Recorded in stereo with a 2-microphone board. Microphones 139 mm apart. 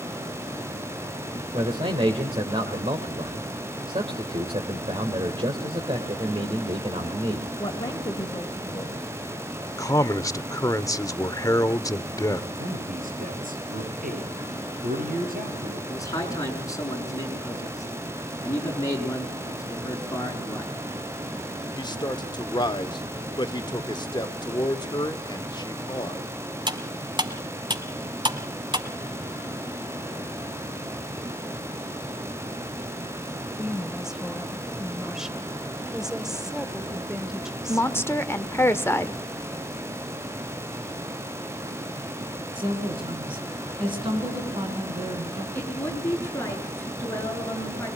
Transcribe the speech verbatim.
Where the same agents have not been multiplied, substitutes have been found that are just as effective in meeting the economic need. What languages are used? Commonest occurrences were heralds of death. These deaths were paid four years after. It was high time for someone to make a protest, and you have made one that's been heard far and wide. He started to rise, but he took a step towards her, and she paused. Females, however, in Russia possess several advantages. Monster and parasite. Several times I stumbled upon a word. It would be trite to dwell on the part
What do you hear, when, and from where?
1.5 s a man speaking: 40° right (ahead or behind), 2 m
7.6 s a woman speaking: 30° left (ahead or behind), 2.5 m
9.7 s a man speaking: 25° left (ahead or behind), 1.0 m
12.6 s a man speaking: 75° right (ahead or behind), 9 m
15.9 s a man speaking: 20° left (ahead or behind), 6 m
21.8 s a man speaking: 30° left (ahead or behind), 1.1 m
26.7 s cutlery clinking: 30° right (ahead or behind), 1.9 m
33.6 s a woman speaking: 5° right (ahead or behind), 1.8 m
37.7 s a woman speaking: 15° left (ahead or behind), 1.2 m
42.5 s a woman speaking: 35° right (ahead or behind), 5 m
45.5 s a woman speaking: 15° left (ahead or behind), 8 m